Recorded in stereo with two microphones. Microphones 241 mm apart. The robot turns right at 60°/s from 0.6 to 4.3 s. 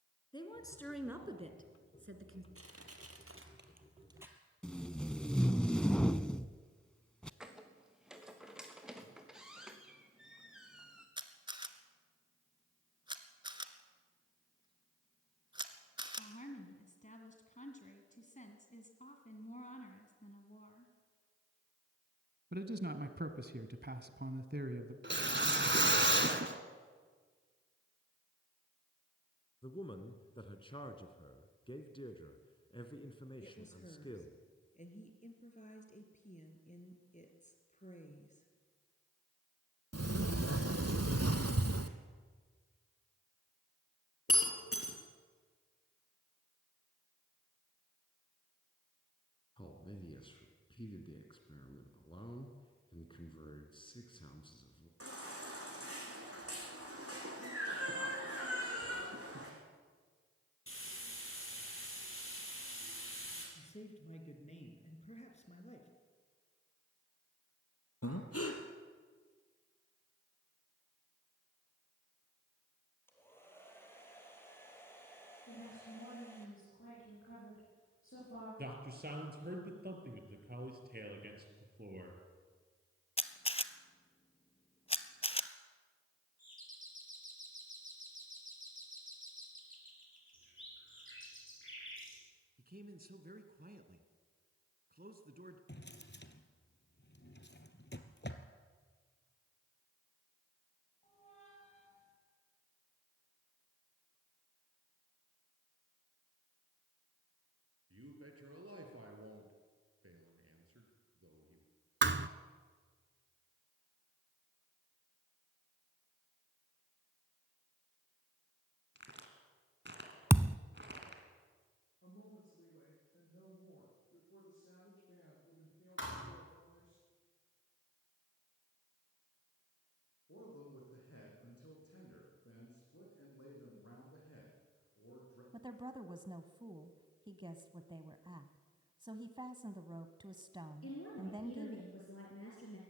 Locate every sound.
0.3 s a woman speaking: 160° left, 2.5 m; by 2.5 s 90° right, 2.5 m
2.5 s crushing: 65° right (ahead or behind), 2 m; by 5.3 s 5° right (ahead or behind), 2 m
4.6 s tape being pulled: 5° left (ahead or behind), 0.7 m
7.4 s a squeak: 5° right (ahead or behind), 3.5 m
11.2 s a camera shutter: 20° right (ahead or behind), 1.3 m
16.2 s a woman speaking: 30° left (ahead or behind), 2 m
22.5 s a man speaking: 45° right (ahead or behind), 1.4 m
25.0 s a whoosh: 50° right (ahead or behind), 1.5 m
29.6 s a man speaking: 20° left (ahead or behind), 1.9 m
33.4 s a woman speaking: 30° left (ahead or behind), 3.5 m
39.9 s a sliding door: 85° right, 1.3 m
44.3 s breaking glass: 70° left (ahead or behind), 3 m
49.6 s a man speaking: 20° left (ahead or behind), 2 m
55.0 s a baby crying: 70° right (ahead or behind), 5.5 m
60.7 s frying: 60° left (ahead or behind), 5.5 m
63.5 s a man speaking: 25° left (ahead or behind), 3.5 m
68.0 s breathing: 75° left (ahead or behind), 2.5 m
73.1 s a hair dryer: 10° left (ahead or behind), 3 m
75.5 s a woman speaking: 60° left (ahead or behind), 9.5 m
78.6 s a man speaking: 40° right (ahead or behind), 4.5 m
83.2 s a camera shutter: 25° left (ahead or behind), 0.9 m
86.4 s a doorbell: 35° right (ahead or behind), 5 m
90.3 s a bird: 55° left (ahead or behind), 7 m
92.6 s a man speaking: 40° right (ahead or behind), 1.9 m
95.7 s a drawer: 45° left (ahead or behind), 1.4 m
101.0 s a squeak: 30° left (ahead or behind), 4.5 m
107.9 s a man speaking: 70° right (ahead or behind), 4 m
112.0 s a thud: 50° right (ahead or behind), 0.8 m
119.0 s a crack: 50° right (ahead or behind), 2.5 m
120.3 s a thud: 10° right (ahead or behind), 0.5 m
122.0 s a woman speaking: 50° left (ahead or behind), 8 m
126.0 s a thud: 50° left (ahead or behind), 7.5 m
130.3 s a man speaking: 70° left (ahead or behind), 9 m
135.5 s a woman speaking: 20° right (ahead or behind), 1.0 m
140.8 s a woman speaking: 70° left (ahead or behind), 4 m